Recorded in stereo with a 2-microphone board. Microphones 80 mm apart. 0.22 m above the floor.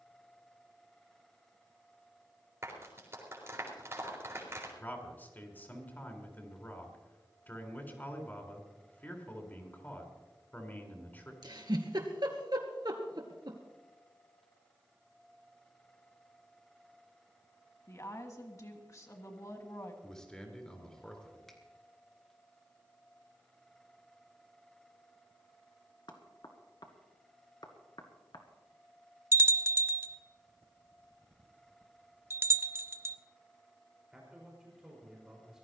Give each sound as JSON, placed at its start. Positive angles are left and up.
{"t": 2.6, "sound": "a clap", "side_deg": -35, "distance_m": 4.0}
{"t": 4.8, "sound": "a man speaking", "side_deg": 25, "distance_m": 3.0}
{"t": 11.4, "sound": "a giggle", "side_deg": -60, "distance_m": 2.0}
{"t": 17.9, "sound": "a woman speaking", "side_deg": 40, "distance_m": 1.7}
{"t": 20.0, "sound": "a man speaking", "side_deg": 10, "distance_m": 3.5}
{"t": 21.5, "sound": "a finger snap", "side_deg": 5, "distance_m": 2.0}
{"t": 26.1, "sound": "knocking", "side_deg": 65, "distance_m": 1.8}
{"t": 29.3, "sound": "a bell", "side_deg": -30, "distance_m": 0.5}
{"t": 34.1, "sound": "a man speaking", "side_deg": -5, "distance_m": 4.5}